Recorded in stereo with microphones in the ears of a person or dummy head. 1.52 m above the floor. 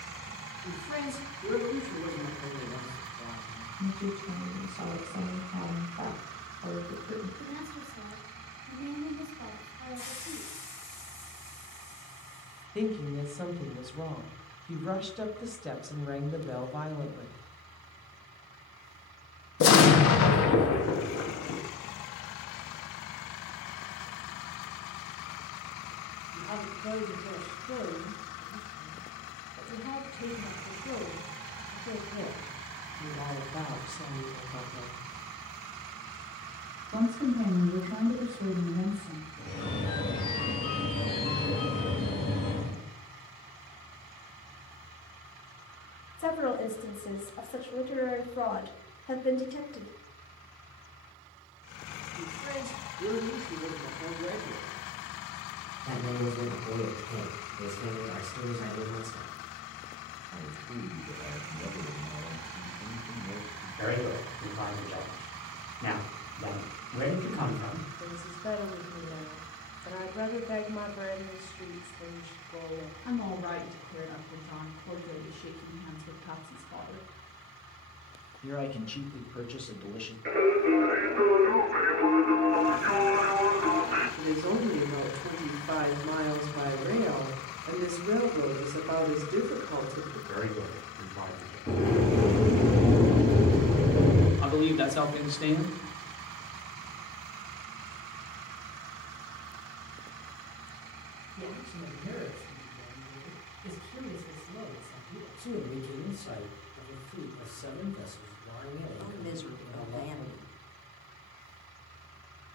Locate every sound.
0.6 s a man speaking: 10° right (ahead or behind), 1.6 m; by 2.3 s 20° left (ahead or behind), 2 m
2.4 s a man speaking: 55° left (ahead or behind), 1.2 m
3.8 s a woman speaking: 30° right (ahead or behind), 1.5 m
7.4 s a woman speaking: 45° right (ahead or behind), 1.0 m
10.0 s a hiss: 30° left (ahead or behind), 2 m
12.8 s a woman speaking: centre (ahead or behind), 0.7 m
19.6 s an explosion: 75° left (ahead or behind), 0.7 m
26.3 s a woman speaking: 40° left (ahead or behind), 0.6 m
32.1 s a woman speaking: 20° left (ahead or behind), 1.0 m
36.9 s a woman speaking: 35° right (ahead or behind), 1.1 m
39.4 s a phone ringing: 45° left (ahead or behind), 1.2 m
46.2 s a woman speaking: 40° left (ahead or behind), 1.0 m
52.2 s a man speaking: 50° right (ahead or behind), 1.4 m
55.9 s a man speaking: 20° right (ahead or behind), 1.8 m
60.3 s a man speaking: 5° right (ahead or behind), 0.6 m
63.8 s a man speaking: 15° left (ahead or behind), 1.8 m
68.0 s a woman speaking: 10° left (ahead or behind), 0.6 m
73.0 s a woman speaking: 65° left (ahead or behind), 0.9 m
78.4 s a man speaking: 5° left (ahead or behind), 0.6 m
80.2 s singing: 50° right (ahead or behind), 1.4 m
84.2 s a woman speaking: 45° right (ahead or behind), 0.7 m
90.3 s a man speaking: 55° left (ahead or behind), 1.8 m
91.7 s a sliding door: 25° left (ahead or behind), 2.5 m
94.4 s a man speaking: 35° left (ahead or behind), 0.9 m
101.4 s a man speaking: 45° right (ahead or behind), 1.3 m
105.4 s a man speaking: 65° left (ahead or behind), 1.7 m
109.0 s a woman speaking: 70° left (ahead or behind), 0.8 m